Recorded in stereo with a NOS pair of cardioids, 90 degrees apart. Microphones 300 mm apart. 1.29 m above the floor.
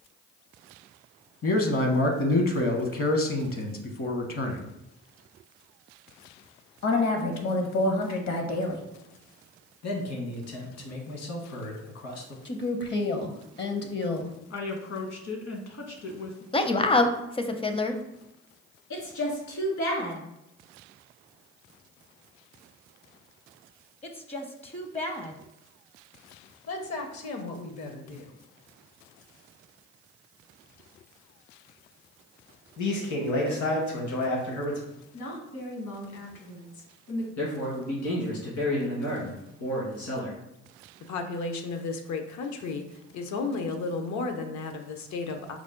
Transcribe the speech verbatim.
Mears and I marked the new trail with kerosene tins before returning. On an average, more than four hundred died daily. Then came the attempt to make myself heard across the... She grew pale and ill. I approached it and touched it with... Let you out, says the fiddler. It's just too bad. It's just too bad. Let's ask him what we better do. These came laid aside to enjoy afterwards. Not very long afterwards. Therefore, it would be dangerous to bury it in the garden or in the cellar. The population of this great country is only a little more than that of the state of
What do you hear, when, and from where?
1.4 s a man speaking: 50° left, 1.0 m
6.8 s a woman speaking: 60° left, 1.1 m
9.8 s a man speaking: 60° left, 1.1 m
12.4 s a woman speaking: 40° left, 0.7 m
14.5 s a woman speaking: 55° left, 1.2 m
16.5 s a woman speaking: 20° left, 0.5 m
18.9 s a woman speaking: 70° left, 2 m
24.0 s a woman speaking: 20° left, 0.6 m
26.7 s a woman speaking: 55° left, 0.8 m
32.8 s a man speaking: 70° left, 1.4 m
35.1 s a woman speaking: 70° left, 1.6 m
37.4 s a man speaking: 70° left, 2.0 m
41.0 s a woman speaking: 70° left, 0.7 m